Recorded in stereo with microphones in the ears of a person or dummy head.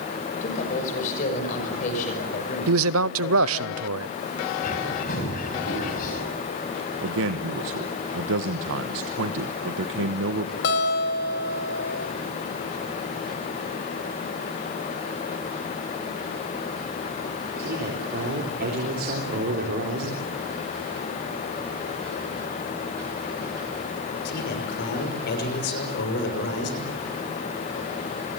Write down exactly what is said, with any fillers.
Two couples were still in occupation. He was about to rush on Torre. Again, he was hit. A dozen times, twenty, but there came no report. He had found edging himself over the horizon. See that cloud edging itself over the horizon?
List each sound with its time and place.
0.4 s a man speaking: 45° left (ahead or behind), 6 m
2.7 s a man speaking: 75° right (ahead or behind), 0.7 m
4.6 s a bird: 45° left (ahead or behind), 5.5 m
7.0 s a man speaking: 65° right (ahead or behind), 1.1 m
10.6 s a guitar: 60° left (ahead or behind), 2.5 m
17.6 s a man speaking: 50° right (ahead or behind), 4 m
24.2 s a man speaking: 60° left (ahead or behind), 6 m